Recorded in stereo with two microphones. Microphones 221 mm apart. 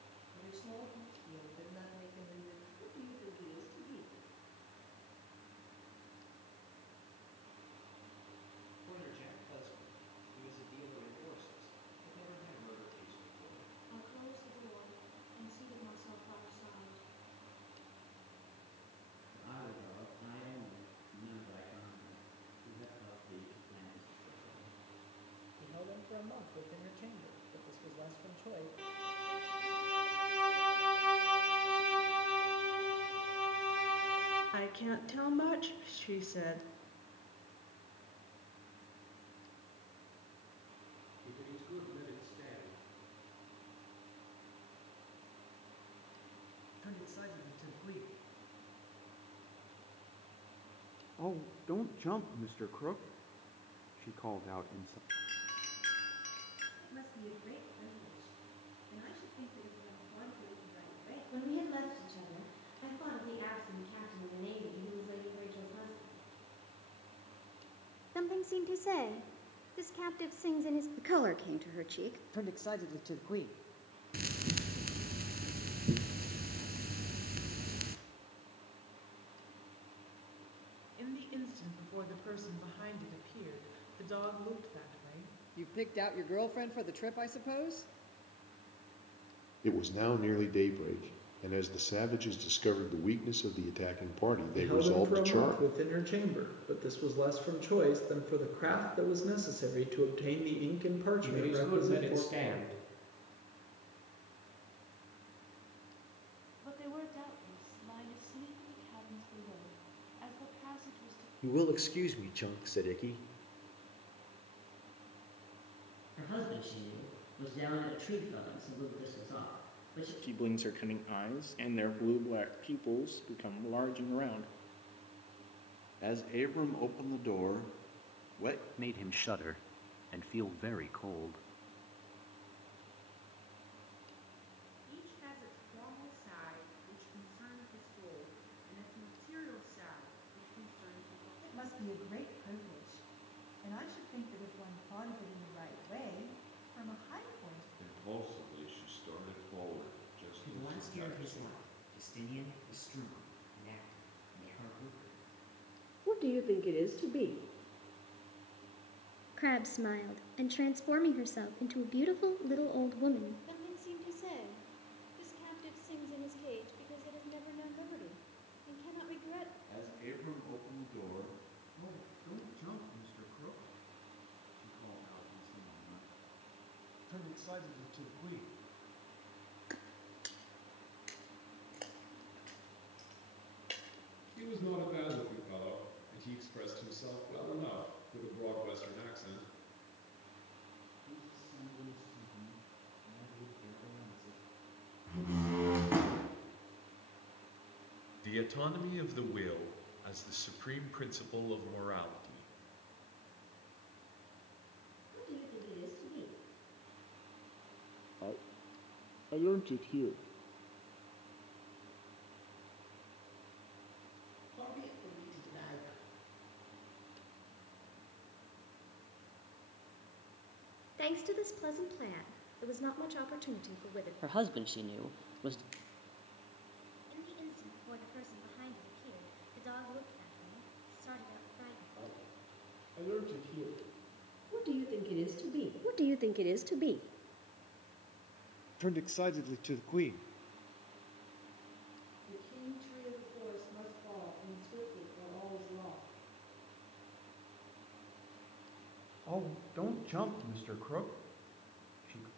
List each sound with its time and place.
0.3 s a woman speaking: 5° right (ahead or behind), 9.5 m
2.8 s a woman speaking: 30° left (ahead or behind), 5.5 m
8.8 s a man speaking: 30° left (ahead or behind), 6.5 m
13.9 s a woman speaking: 25° left (ahead or behind), 6.5 m
19.3 s a man speaking: 35° right (ahead or behind), 5 m
25.6 s a man speaking: 40° right (ahead or behind), 2 m
28.8 s a violin: 5° right (ahead or behind), 4 m
34.5 s a woman speaking: 65° left (ahead or behind), 1.7 m
41.2 s a man speaking: 50° right (ahead or behind), 6 m
46.8 s a man speaking: 75° left (ahead or behind), 3 m
51.2 s a man speaking: 10° left (ahead or behind), 1.1 m
55.1 s a doorbell: 35° left (ahead or behind), 1.4 m
56.8 s a woman speaking: 45° left (ahead or behind), 9.5 m
61.3 s a woman speaking: 20° left (ahead or behind), 8.5 m
68.2 s a woman speaking: 10° left (ahead or behind), 1.6 m
71.0 s a woman speaking: 55° right (ahead or behind), 0.9 m
72.3 s a man speaking: 15° left (ahead or behind), 1.1 m
74.1 s a thud: 40° right (ahead or behind), 1.2 m
81.0 s a woman speaking: 65° right (ahead or behind), 3 m
85.6 s a woman speaking: 40° left (ahead or behind), 1.0 m
89.6 s a man speaking: 30° left (ahead or behind), 1.6 m
94.5 s a man speaking: 55° right (ahead or behind), 2.5 m
101.2 s a man speaking: 30° right (ahead or behind), 5.5 m
106.6 s a woman speaking: 5° right (ahead or behind), 3.5 m
111.4 s a man speaking: 45° left (ahead or behind), 1.6 m
116.2 s a man speaking: 60° left (ahead or behind), 4.5 m
120.2 s a man speaking: 35° left (ahead or behind), 1.2 m
126.0 s a man speaking: 40° left (ahead or behind), 1.5 m
128.8 s a man speaking: 10° left (ahead or behind), 0.7 m
134.9 s a woman speaking: 10° right (ahead or behind), 6.5 m
141.4 s a woman speaking: 10° left (ahead or behind), 5 m
147.8 s a man speaking: 30° right (ahead or behind), 5.5 m
150.4 s a man speaking: 40° left (ahead or behind), 6.5 m
156.1 s a woman speaking: 5° left (ahead or behind), 1.6 m
159.4 s a woman speaking: 50° left (ahead or behind), 1.1 m
163.5 s a woman speaking: 30° left (ahead or behind), 2.5 m
169.7 s a man speaking: 45° left (ahead or behind), 6 m
171.8 s a man speaking: 70° left (ahead or behind), 5.5 m
177.1 s a man speaking: 20° right (ahead or behind), 3 m
179.7 s footsteps: 60° right (ahead or behind), 1.4 m; by 185.2 s 25° right (ahead or behind), 3.5 m
184.4 s a man speaking: 45° left (ahead or behind), 8.5 m
191.1 s a man speaking: 20° right (ahead or behind), 6.5 m
195.1 s a door slam: 10° right (ahead or behind), 3.5 m
198.2 s a man speaking: 70° left (ahead or behind), 2 m
205.1 s a woman speaking: 65° left (ahead or behind), 4.5 m
208.2 s a man speaking: 25° left (ahead or behind), 0.8 m
214.6 s a man speaking: 30° left (ahead or behind), 9.5 m
221.0 s a woman speaking: 50° left (ahead or behind), 2.0 m
224.2 s a man speaking: 25° right (ahead or behind), 0.8 m
225.7 s a finger snap: 45° right (ahead or behind), 3 m
227.1 s a woman speaking: 55° right (ahead or behind), 3 m
232.0 s a man speaking: 20° right (ahead or behind), 7 m
234.5 s a woman speaking: 25° right (ahead or behind), 6 m
235.8 s a woman speaking: 45° right (ahead or behind), 0.9 m
238.8 s a man speaking: 35° left (ahead or behind), 0.7 m
242.3 s a woman speaking: 20° right (ahead or behind), 9.5 m
249.3 s a man speaking: 5° right (ahead or behind), 3 m